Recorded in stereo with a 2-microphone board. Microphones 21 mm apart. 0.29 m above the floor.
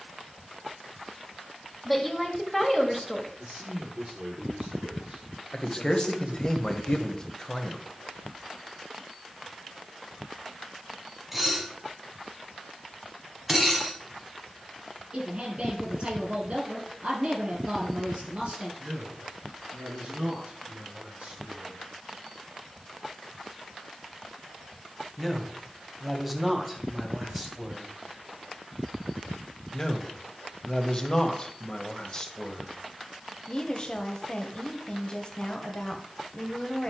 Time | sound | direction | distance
1.9 | a woman speaking | centre (ahead or behind) | 1.2 m
3.4 | a man speaking | 70° right (ahead or behind) | 6 m
5.5 | a man speaking | 30° left (ahead or behind) | 1.2 m
11.3 | dishes clattering | 10° right (ahead or behind) | 2 m
15.1 | a woman speaking | 50° right (ahead or behind) | 6 m
18.8 | a man speaking | 75° right (ahead or behind) | 4.5 m
25.2 | a man speaking | 10° right (ahead or behind) | 1.8 m
29.7 | a man speaking | 30° left (ahead or behind) | 1.2 m
33.5 | a woman speaking | 40° left (ahead or behind) | 1.1 m